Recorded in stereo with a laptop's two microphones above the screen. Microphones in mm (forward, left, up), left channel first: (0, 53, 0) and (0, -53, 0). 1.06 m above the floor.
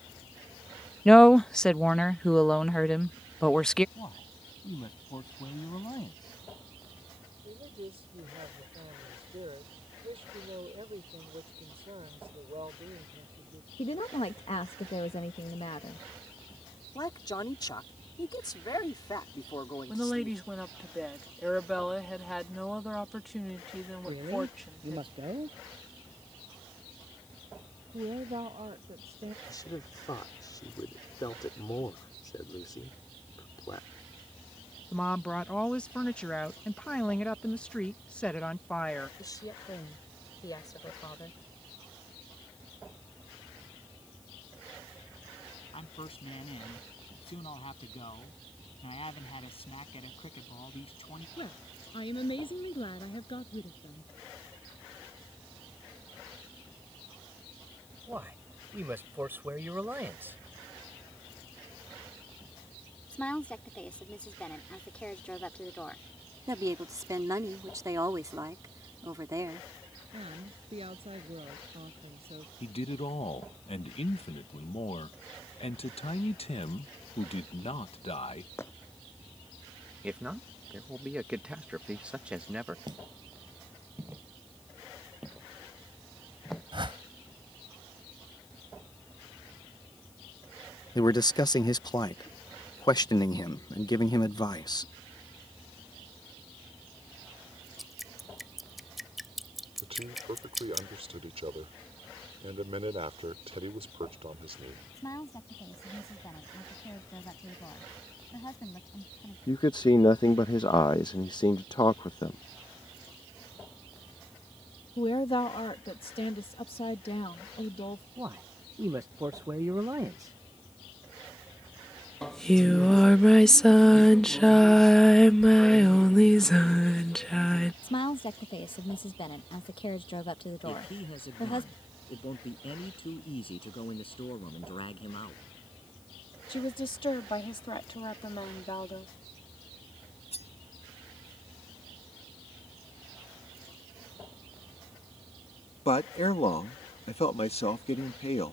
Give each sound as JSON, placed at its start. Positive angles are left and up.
{"t": 1.1, "sound": "a woman speaking", "side_deg": 5}
{"t": 4.0, "sound": "a man speaking", "side_deg": 40}
{"t": 7.4, "sound": "a man speaking", "side_deg": -65}
{"t": 13.8, "sound": "a woman speaking", "side_deg": 65}
{"t": 16.9, "sound": "a man speaking", "side_deg": 40}
{"t": 19.9, "sound": "a woman speaking", "side_deg": 0}
{"t": 24.1, "sound": "a man speaking", "side_deg": -50}
{"t": 27.9, "sound": "a woman speaking", "side_deg": -70}
{"t": 29.4, "sound": "a man speaking", "side_deg": 40}
{"t": 34.9, "sound": "a woman speaking", "side_deg": 10}
{"t": 39.2, "sound": "a woman speaking", "side_deg": 35}
{"t": 45.7, "sound": "a man speaking", "side_deg": 60}
{"t": 51.4, "sound": "a woman speaking", "side_deg": 50}
{"t": 58.1, "sound": "a man speaking", "side_deg": -20}
{"t": 63.1, "sound": "a woman speaking", "side_deg": 15}
{"t": 66.5, "sound": "a woman speaking", "side_deg": -35}
{"t": 70.1, "sound": "a woman speaking", "side_deg": -65}
{"t": 72.6, "sound": "a man speaking", "side_deg": 70}
{"t": 78.6, "sound": "footsteps", "side_deg": 25}
{"t": 80.0, "sound": "a man speaking", "side_deg": -10}
{"t": 82.9, "sound": "footsteps", "side_deg": -45}
{"t": 86.7, "sound": "a whoosh", "side_deg": -50}
{"t": 91.0, "sound": "a man speaking", "side_deg": 40}
{"t": 97.8, "sound": "dripping", "side_deg": 0}
{"t": 99.8, "sound": "a man speaking", "side_deg": -65}
{"t": 105.0, "sound": "a woman speaking", "side_deg": 35}
{"t": 109.5, "sound": "a man speaking", "side_deg": 40}
{"t": 115.0, "sound": "a woman speaking", "side_deg": 60}
{"t": 118.2, "sound": "a man speaking", "side_deg": -30}
{"t": 122.2, "sound": "singing", "side_deg": 5}
{"t": 127.8, "sound": "a woman speaking", "side_deg": 55}
{"t": 130.7, "sound": "a man speaking", "side_deg": 60}
{"t": 136.5, "sound": "a woman speaking", "side_deg": 50}
{"t": 140.3, "sound": "cutlery clinking", "side_deg": 80}
{"t": 145.8, "sound": "a man speaking", "side_deg": 75}